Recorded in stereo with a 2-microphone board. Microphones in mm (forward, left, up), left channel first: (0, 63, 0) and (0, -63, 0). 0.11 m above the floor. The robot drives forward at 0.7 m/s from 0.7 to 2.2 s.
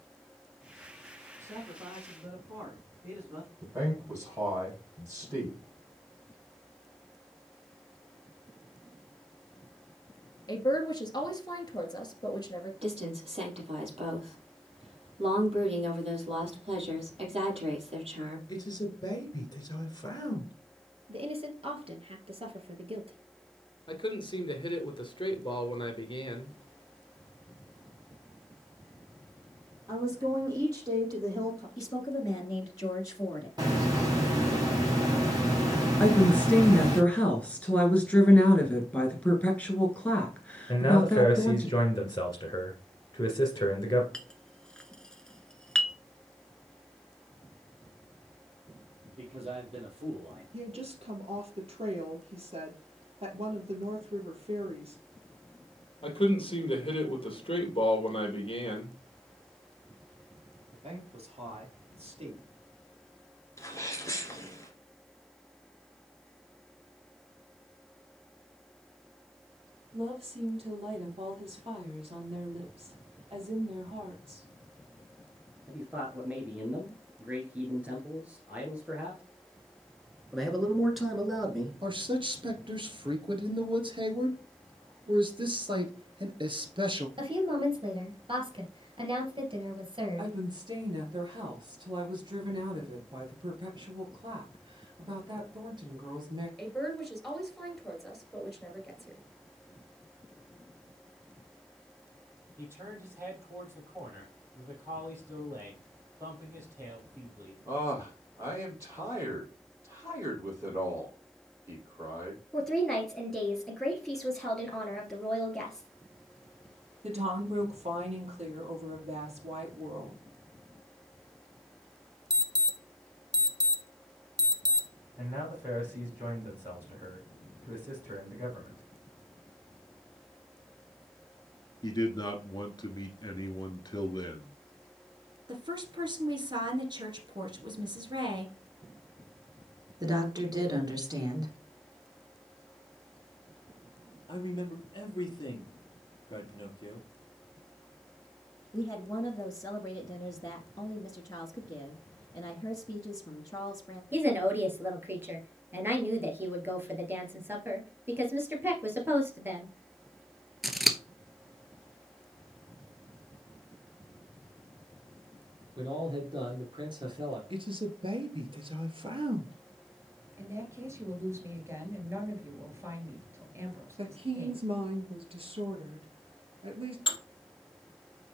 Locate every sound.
1.4 s a man speaking: 20° right (ahead or behind), 3.5 m
3.6 s a man speaking: 20° right (ahead or behind), 4 m
10.5 s a woman speaking: 35° left (ahead or behind), 1.6 m
12.8 s a woman speaking: 50° right (ahead or behind), 4 m
18.5 s a man speaking: 30° left (ahead or behind), 1.8 m
21.1 s a woman speaking: 50° right (ahead or behind), 1.8 m
23.9 s a man speaking: 40° left (ahead or behind), 1.4 m
29.9 s a woman speaking: 30° right (ahead or behind), 4 m
31.8 s a woman speaking: 30° left (ahead or behind), 1.6 m
33.6 s a hiss: 35° right (ahead or behind), 3 m
36.0 s a woman speaking: 10° left (ahead or behind), 1.5 m
40.7 s a man speaking: 30° left (ahead or behind), 1.9 m
44.1 s a clink: 5° left (ahead or behind), 0.8 m
49.0 s a man speaking: 55° right (ahead or behind), 3 m
50.5 s a woman speaking: 50° right (ahead or behind), 2.5 m
56.0 s a man speaking: 45° left (ahead or behind), 2 m
60.7 s a man speaking: 55° right (ahead or behind), 3 m
63.6 s a sneeze: 25° left (ahead or behind), 1.7 m
69.9 s a woman speaking: 50° right (ahead or behind), 3 m
75.7 s a man speaking: 10° right (ahead or behind), 1.7 m
80.3 s a man speaking: centre (ahead or behind), 1.7 m
81.8 s a man speaking: 40° right (ahead or behind), 1.5 m
87.2 s a woman speaking: 45° right (ahead or behind), 2 m
90.2 s a woman speaking: 35° right (ahead or behind), 2.5 m
96.6 s a woman speaking: centre (ahead or behind), 2 m
102.6 s a man speaking: 20° right (ahead or behind), 4.5 m
107.7 s a man speaking: 25° right (ahead or behind), 4 m
112.5 s a woman speaking: 5° left (ahead or behind), 1.7 m
117.0 s a woman speaking: 60° right (ahead or behind), 3 m
122.3 s an alarm: 35° right (ahead or behind), 1.1 m
125.2 s a man speaking: 25° right (ahead or behind), 4.5 m
131.8 s a man speaking: 35° left (ahead or behind), 1.2 m
135.5 s a woman speaking: 40° right (ahead or behind), 1.4 m
140.0 s a woman speaking: 35° right (ahead or behind), 2.0 m
144.3 s a man speaking: 35° left (ahead or behind), 1.9 m
148.7 s a woman speaking: 30° left (ahead or behind), 1.2 m
154.1 s a woman speaking: 15° right (ahead or behind), 1.9 m
160.6 s scissors: centre (ahead or behind), 0.7 m
165.8 s a man speaking: 40° right (ahead or behind), 2 m
167.5 s a man speaking: 45° right (ahead or behind), 1.6 m
170.4 s a woman speaking: 20° right (ahead or behind), 2 m
174.0 s a woman speaking: 50° right (ahead or behind), 2 m
177.1 s dishes clattering: 40° left (ahead or behind), 1.2 m